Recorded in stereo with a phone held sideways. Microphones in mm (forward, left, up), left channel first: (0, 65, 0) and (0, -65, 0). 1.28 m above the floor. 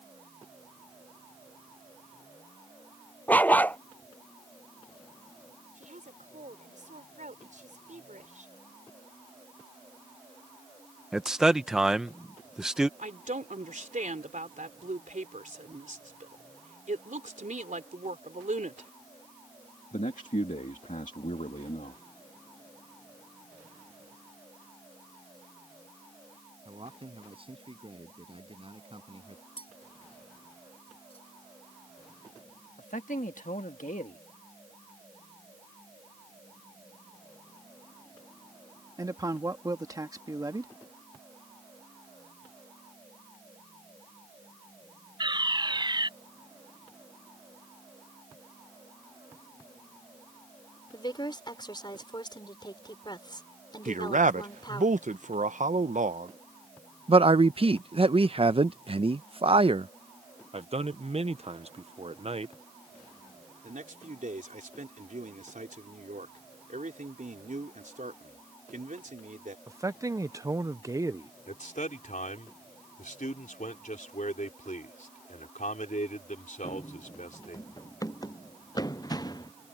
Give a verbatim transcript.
She has a cold and sore throat and she's feverish. At study time, the student... I don't understand about that blue paper, said Missus Biddle. It looks to me like the work of a lunatic. The next few days passed wearily enough. How often have I since regretted that I did not accompany her? Affecting a tone of gaiety. And upon what will the tax be levied? The vigorous exercise forced him to take deep breaths. And Peter Rabbit bolted for a hollow log. But I repeat that we haven't any fire. I've done it many times before at night. The next few days I spent in viewing the sights of New York, everything being new and startling, convincing me that... Affecting a tone of gaiety. At study time, the students went just where they pleased and accommodated themselves as best they could.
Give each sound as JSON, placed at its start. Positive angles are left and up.
{"t": 3.3, "sound": "a dog barking", "side_deg": 15}
{"t": 5.8, "sound": "a woman speaking", "side_deg": -80}
{"t": 11.1, "sound": "a man speaking", "side_deg": -5}
{"t": 13.0, "sound": "a woman speaking", "side_deg": -80}
{"t": 19.9, "sound": "a man speaking", "side_deg": 75}
{"t": 26.6, "sound": "a man speaking", "side_deg": -45}
{"t": 29.6, "sound": "tapping", "side_deg": 50}
{"t": 32.8, "sound": "a man speaking", "side_deg": 80}
{"t": 39.0, "sound": "a man speaking", "side_deg": -30}
{"t": 45.2, "sound": "a fire alarm", "side_deg": -35}
{"t": 50.9, "sound": "a woman speaking", "side_deg": 35}
{"t": 53.9, "sound": "a man speaking", "side_deg": -75}
{"t": 57.1, "sound": "a man speaking", "side_deg": -45}
{"t": 60.5, "sound": "a man speaking", "side_deg": -50}
{"t": 63.6, "sound": "a man speaking", "side_deg": -85}
{"t": 69.7, "sound": "a man speaking", "side_deg": -25}
{"t": 71.5, "sound": "a man speaking", "side_deg": 85}
{"t": 76.6, "sound": "running footsteps", "side_deg": 25}